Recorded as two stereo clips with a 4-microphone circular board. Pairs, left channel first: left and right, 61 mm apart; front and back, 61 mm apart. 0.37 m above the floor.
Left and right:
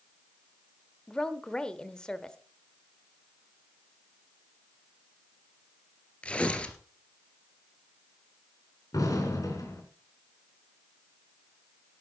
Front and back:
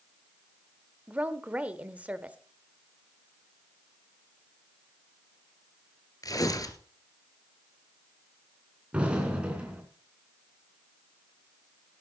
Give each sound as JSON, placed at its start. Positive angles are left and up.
{"t": 1.1, "sound": "a woman speaking", "azimuth_deg": 145, "distance_m": 0.9}
{"t": 6.2, "sound": "tearing paper", "azimuth_deg": 20, "distance_m": 1.6}
{"t": 8.9, "sound": "an explosion", "azimuth_deg": 110, "distance_m": 3.5}